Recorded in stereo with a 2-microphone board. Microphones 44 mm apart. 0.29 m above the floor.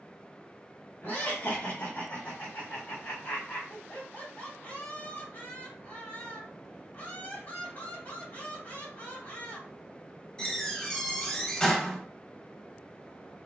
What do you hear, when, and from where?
1.0 s laughter: 45° left (ahead or behind), 1.7 m; by 3.6 s 35° left (ahead or behind), 1.6 m
3.7 s laughter: 30° left (ahead or behind), 1.9 m
10.4 s a door slam: 20° left (ahead or behind), 0.8 m